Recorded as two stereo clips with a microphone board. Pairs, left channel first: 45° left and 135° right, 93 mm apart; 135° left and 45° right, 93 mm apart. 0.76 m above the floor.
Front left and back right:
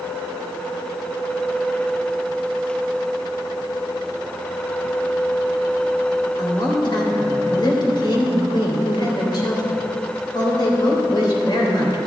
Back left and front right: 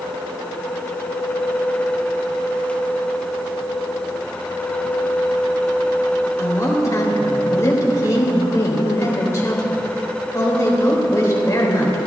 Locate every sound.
6.4 s a woman speaking: 80° left, 3 m